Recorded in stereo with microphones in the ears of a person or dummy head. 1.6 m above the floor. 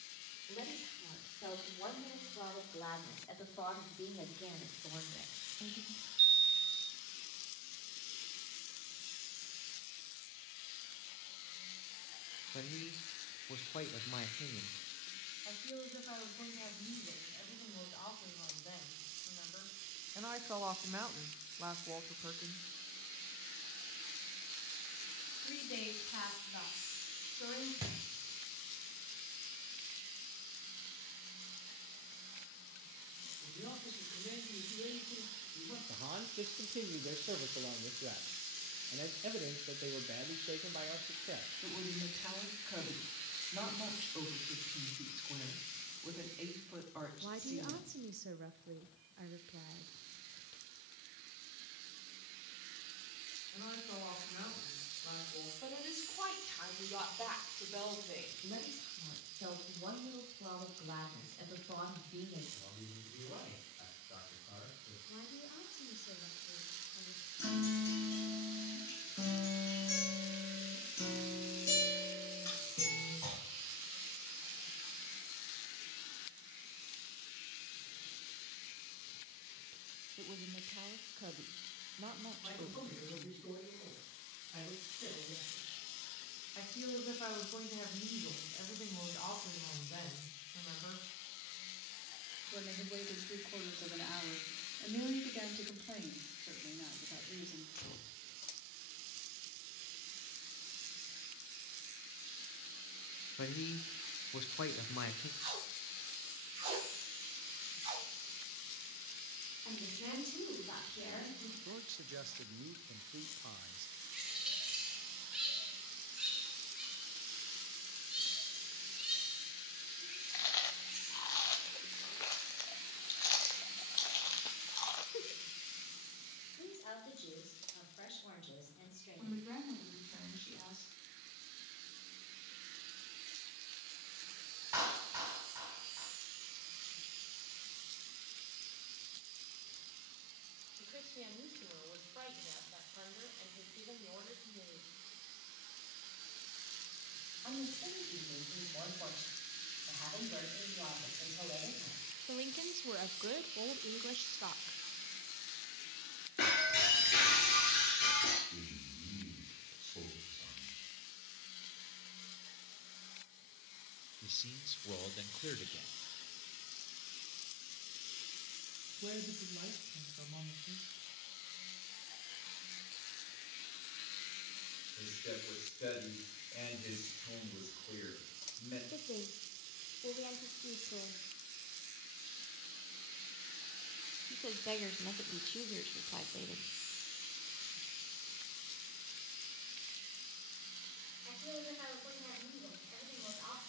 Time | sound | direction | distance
0.5 | a woman speaking | 30° left (ahead or behind) | 4.5 m
6.2 | a chime | 65° right (ahead or behind) | 1.3 m
12.5 | a man speaking | 40° left (ahead or behind) | 0.7 m
15.4 | a woman speaking | 25° left (ahead or behind) | 4 m
20.1 | a woman speaking | 10° right (ahead or behind) | 0.8 m
25.4 | a woman speaking | 75° left (ahead or behind) | 3.5 m
27.8 | a thud | 15° right (ahead or behind) | 2.0 m
33.4 | a man speaking | 30° left (ahead or behind) | 4 m
35.9 | a man speaking | 40° right (ahead or behind) | 0.7 m
41.6 | a woman speaking | 5° right (ahead or behind) | 3 m
47.2 | a woman speaking | 50° right (ahead or behind) | 0.7 m
53.5 | a woman speaking | 50° left (ahead or behind) | 5 m
55.6 | a woman speaking | 5° left (ahead or behind) | 5 m
58.4 | a woman speaking | 40° right (ahead or behind) | 3.5 m
62.5 | a man speaking | 25° left (ahead or behind) | 7.5 m
65.1 | a woman speaking | 70° left (ahead or behind) | 2.5 m
67.4 | a guitar | 15° left (ahead or behind) | 7.5 m
73.2 | a clunk | 20° left (ahead or behind) | 6.5 m
80.2 | a woman speaking | 35° right (ahead or behind) | 0.9 m
82.4 | a man speaking | centre (ahead or behind) | 8 m
86.5 | a woman speaking | 30° left (ahead or behind) | 2.5 m
92.5 | a woman speaking | 5° left (ahead or behind) | 3 m
97.8 | a gunshot | 50° left (ahead or behind) | 0.9 m
103.4 | a man speaking | 70° left (ahead or behind) | 1.0 m
105.4 | tape being pulled | 35° right (ahead or behind) | 2 m
109.7 | a woman speaking | 30° left (ahead or behind) | 6.5 m
111.7 | a man speaking | 75° right (ahead or behind) | 0.6 m
114.1 | a bird | 5° right (ahead or behind) | 1.8 m
120.3 | chewing | 25° left (ahead or behind) | 0.6 m
125.1 | a giggle | 60° left (ahead or behind) | 0.9 m
126.5 | a woman speaking | 35° left (ahead or behind) | 5 m
129.2 | a woman speaking | 5° left (ahead or behind) | 6.5 m
134.7 | a clap | 15° right (ahead or behind) | 5 m
140.8 | a woman speaking | 20° right (ahead or behind) | 5 m
147.4 | a woman speaking | centre (ahead or behind) | 7 m
152.3 | a woman speaking | 70° right (ahead or behind) | 0.6 m
156.4 | breaking glass | 55° left (ahead or behind) | 4 m
158.5 | a man speaking | 10° left (ahead or behind) | 6.5 m
164.2 | a man speaking | 35° left (ahead or behind) | 0.8 m
169.0 | a woman speaking | 70° right (ahead or behind) | 2 m
175.0 | a man speaking | 40° left (ahead or behind) | 6 m
178.9 | a woman speaking | 45° left (ahead or behind) | 0.8 m
184.3 | a woman speaking | 10° left (ahead or behind) | 0.9 m
191.2 | a woman speaking | centre (ahead or behind) | 6.5 m